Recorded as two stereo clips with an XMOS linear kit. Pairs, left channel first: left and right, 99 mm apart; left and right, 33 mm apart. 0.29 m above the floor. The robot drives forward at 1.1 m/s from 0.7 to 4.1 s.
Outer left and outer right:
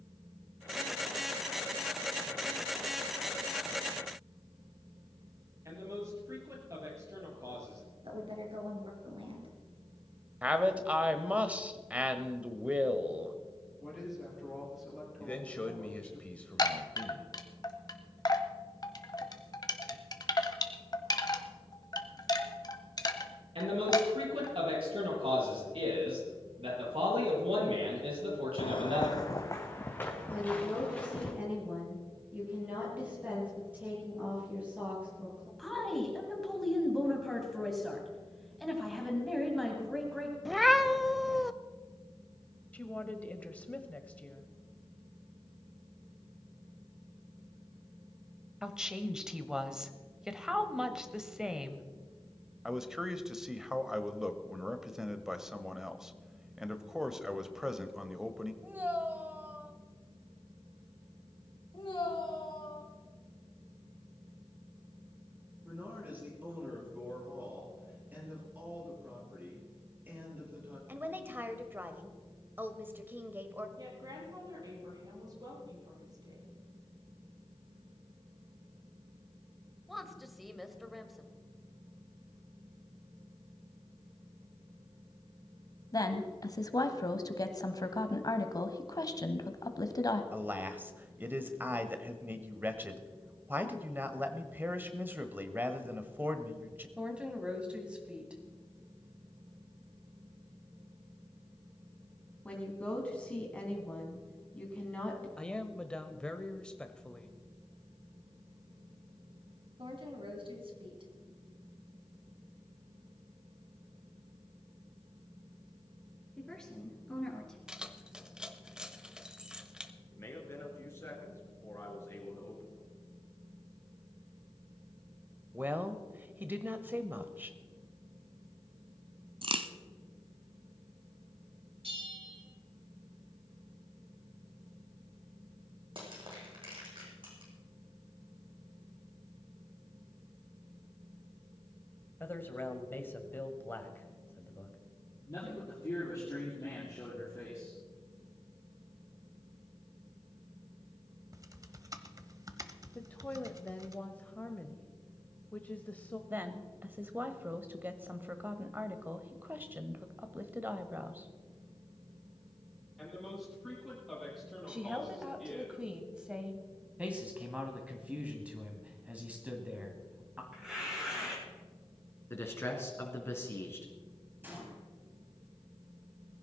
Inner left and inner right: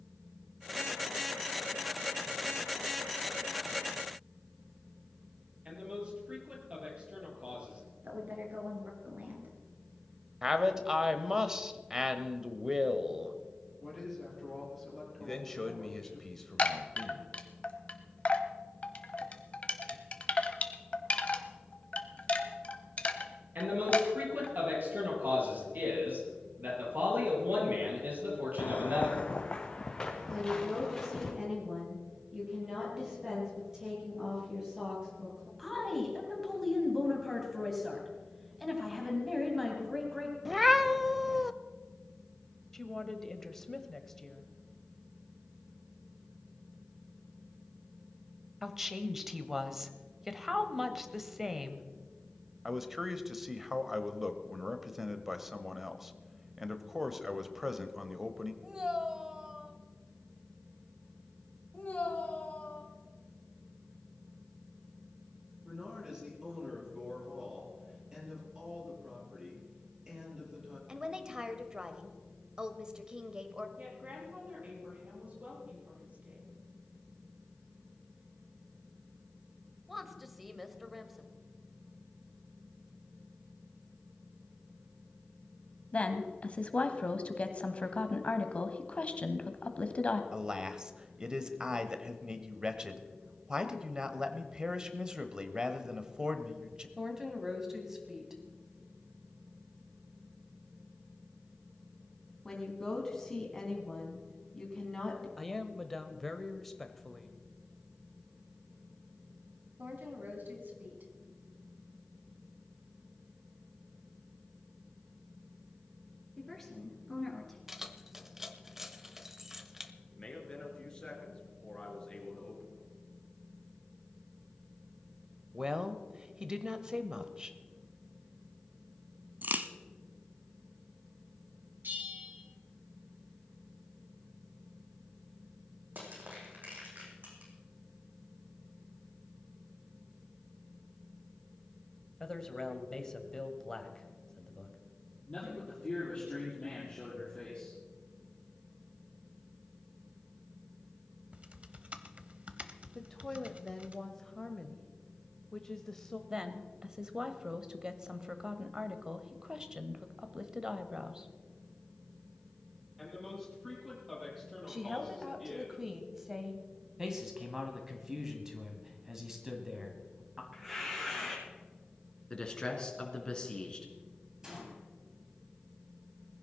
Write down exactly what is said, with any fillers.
And the most frequent of external causes. But we better go and work the land. Have it I must and will. What is, after all, this electoral? He then showed me his piece from my queen. And the most frequent of external causes is that the folly of one man is the fortune of another. When you go to see anyone, you cannot dispense with taking off your socks or clothes. I am Napoleon Bonaparte Froissart, and if I haven't married my great-great... She wanted to enter Smith next year. How changed he was, yet how much the same. I was curious to see how I would look when represented by someone else, and of course I was present on the opening. No. No. Bernard is the owner of Gore Hall, and of all the property, and of the... And when they tired of driving, old Mister King gave orders. Yet Grandfather Abraham was wealthy for his day. Wants to see Mister Remsen. Then, as his wife rose to get some forgotten article, he questioned with uplifted eye. Alas, it is I that have made you wretched. Why did you not let me perish miserably rather than afford me your... Thornton rose to his feet. When you go to see anyone, you cannot... I am, Madame, very respectfully. Thornton rose to his feet. Reversing, owner Ortiz. It may have been a few seconds before I was able to open them. Well, he did not say much. Feathers around base of bill black, said the book. Nothing but the fear of a strange man showed in her face. The toilet then wants harmony, which is the soul. Then, as his wife rose to get some forgotten article, he questioned with uplifted eyebrows. And the most frequent of external She held it out to the queen, saying, Faces came out of the confusion to him as he stood there. The distress of the besieged.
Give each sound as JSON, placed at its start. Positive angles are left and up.
{"t": 5.7, "sound": "a man speaking", "side_deg": -30, "distance_m": 5.5}
{"t": 8.0, "sound": "a woman speaking", "side_deg": -65, "distance_m": 4.0}
{"t": 10.4, "sound": "a man speaking", "side_deg": -15, "distance_m": 1.1}
{"t": 13.8, "sound": "a man speaking", "side_deg": 0, "distance_m": 8.0}
{"t": 15.2, "sound": "a man speaking", "side_deg": 15, "distance_m": 1.1}
{"t": 16.6, "sound": "a chime", "side_deg": 45, "distance_m": 1.1}
{"t": 23.6, "sound": "a man speaking", "side_deg": -70, "distance_m": 7.5}
{"t": 28.6, "sound": "footsteps", "side_deg": 70, "distance_m": 1.0}
{"t": 30.3, "sound": "a woman speaking", "side_deg": -15, "distance_m": 7.0}
{"t": 35.6, "sound": "a woman speaking", "side_deg": 0, "distance_m": 2.5}
{"t": 40.5, "sound": "a cat meowing", "side_deg": 0, "distance_m": 0.6}
{"t": 42.7, "sound": "a woman speaking", "side_deg": 15, "distance_m": 1.3}
{"t": 48.6, "sound": "a woman speaking", "side_deg": -5, "distance_m": 1.2}
{"t": 52.6, "sound": "a man speaking", "side_deg": -5, "distance_m": 1.0}
{"t": 58.6, "sound": "a man speaking", "side_deg": -20, "distance_m": 1.2}
{"t": 61.7, "sound": "a man speaking", "side_deg": 55, "distance_m": 3.0}
{"t": 65.7, "sound": "a man speaking", "side_deg": -20, "distance_m": 8.5}
{"t": 70.9, "sound": "a woman speaking", "side_deg": -20, "distance_m": 1.2}
{"t": 73.8, "sound": "a woman speaking", "side_deg": -45, "distance_m": 8.5}
{"t": 79.9, "sound": "a woman speaking", "side_deg": 0, "distance_m": 1.4}
{"t": 85.9, "sound": "a woman speaking", "side_deg": 40, "distance_m": 1.4}
{"t": 90.3, "sound": "a man speaking", "side_deg": -20, "distance_m": 1.2}
{"t": 97.0, "sound": "a woman speaking", "side_deg": -10, "distance_m": 2.5}
{"t": 102.5, "sound": "a woman speaking", "side_deg": 15, "distance_m": 3.0}
{"t": 105.4, "sound": "a man speaking", "side_deg": 10, "distance_m": 0.9}
{"t": 109.8, "sound": "a woman speaking", "side_deg": -60, "distance_m": 3.0}
{"t": 116.4, "sound": "a woman speaking", "side_deg": 5, "distance_m": 4.0}
{"t": 117.7, "sound": "keys jangling", "side_deg": -10, "distance_m": 0.9}
{"t": 120.1, "sound": "a man speaking", "side_deg": 25, "distance_m": 4.0}
{"t": 125.5, "sound": "a woman speaking", "side_deg": -20, "distance_m": 1.0}
{"t": 129.4, "sound": "a crack", "side_deg": -60, "distance_m": 0.8}
{"t": 131.8, "sound": "a bell", "side_deg": -75, "distance_m": 4.5}
{"t": 135.9, "sound": "crushing", "side_deg": -60, "distance_m": 4.5}
{"t": 142.2, "sound": "a man speaking", "side_deg": 20, "distance_m": 1.6}
{"t": 145.3, "sound": "a man speaking", "side_deg": 30, "distance_m": 6.5}
{"t": 151.3, "sound": "typing on a keyboard", "side_deg": -35, "distance_m": 0.9}
{"t": 152.9, "sound": "a woman speaking", "side_deg": 15, "distance_m": 0.9}
{"t": 156.3, "sound": "a woman speaking", "side_deg": -20, "distance_m": 1.1}
{"t": 163.0, "sound": "a man speaking", "side_deg": 0, "distance_m": 9.0}
{"t": 164.7, "sound": "a woman speaking", "side_deg": -10, "distance_m": 2.0}
{"t": 167.0, "sound": "a man speaking", "side_deg": -15, "distance_m": 1.8}
{"t": 170.5, "sound": "tearing paper", "side_deg": -10, "distance_m": 7.0}
{"t": 172.3, "sound": "a man speaking", "side_deg": 25, "distance_m": 3.0}
{"t": 174.4, "sound": "a gunshot", "side_deg": -20, "distance_m": 5.5}